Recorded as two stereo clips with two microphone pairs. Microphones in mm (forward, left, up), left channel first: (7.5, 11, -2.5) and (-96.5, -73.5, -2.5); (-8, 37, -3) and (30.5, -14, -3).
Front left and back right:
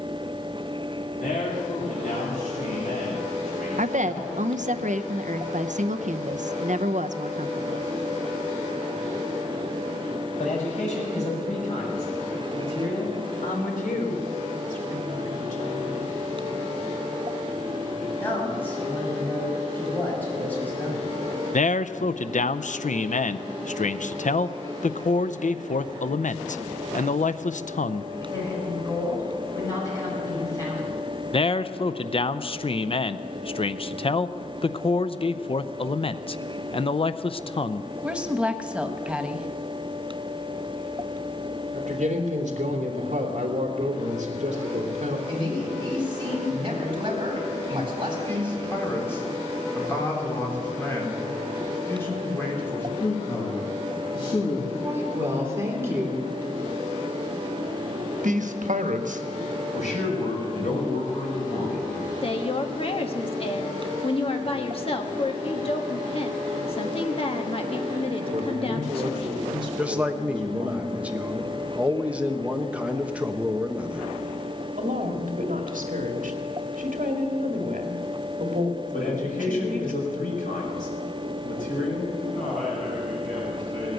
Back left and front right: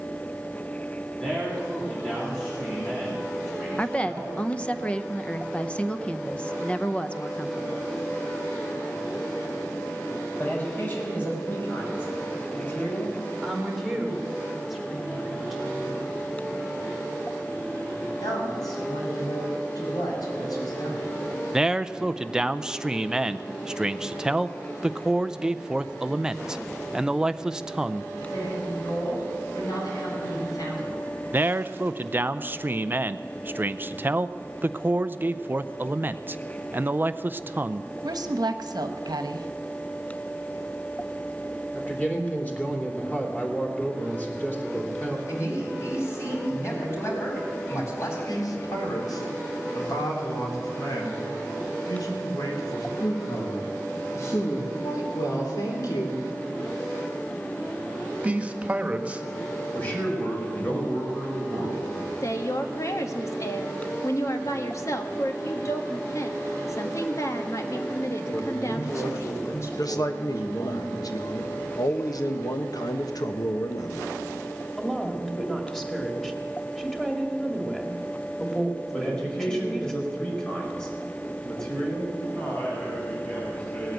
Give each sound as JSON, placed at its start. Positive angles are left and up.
{"t": 1.2, "sound": "a man speaking", "azimuth_deg": 55, "distance_m": 3.5}
{"t": 3.8, "sound": "a woman speaking", "azimuth_deg": -160, "distance_m": 0.6}
{"t": 10.4, "sound": "a man speaking", "azimuth_deg": 65, "distance_m": 6.5}
{"t": 13.4, "sound": "a woman speaking", "azimuth_deg": 35, "distance_m": 4.0}
{"t": 18.2, "sound": "a man speaking", "azimuth_deg": 115, "distance_m": 6.0}
{"t": 21.5, "sound": "a man speaking", "azimuth_deg": 25, "distance_m": 0.5}
{"t": 28.2, "sound": "a woman speaking", "azimuth_deg": 105, "distance_m": 7.5}
{"t": 31.3, "sound": "a man speaking", "azimuth_deg": 0, "distance_m": 0.5}
{"t": 38.0, "sound": "a woman speaking", "azimuth_deg": -60, "distance_m": 1.1}
{"t": 41.7, "sound": "a man speaking", "azimuth_deg": -165, "distance_m": 3.0}
{"t": 45.3, "sound": "a man speaking", "azimuth_deg": 165, "distance_m": 4.0}
{"t": 48.3, "sound": "a man speaking", "azimuth_deg": 115, "distance_m": 4.0}
{"t": 53.0, "sound": "a man speaking", "azimuth_deg": 95, "distance_m": 2.0}
{"t": 54.8, "sound": "a woman speaking", "azimuth_deg": 150, "distance_m": 4.0}
{"t": 58.2, "sound": "a man speaking", "azimuth_deg": -125, "distance_m": 1.2}
{"t": 59.7, "sound": "a man speaking", "azimuth_deg": 65, "distance_m": 5.5}
{"t": 62.2, "sound": "a woman speaking", "azimuth_deg": 85, "distance_m": 1.4}
{"t": 68.3, "sound": "a man speaking", "azimuth_deg": 170, "distance_m": 3.0}
{"t": 69.8, "sound": "a man speaking", "azimuth_deg": 140, "distance_m": 1.2}
{"t": 74.8, "sound": "a woman speaking", "azimuth_deg": -150, "distance_m": 2.0}
{"t": 78.9, "sound": "a man speaking", "azimuth_deg": 50, "distance_m": 5.0}
{"t": 82.2, "sound": "a man speaking", "azimuth_deg": 60, "distance_m": 7.5}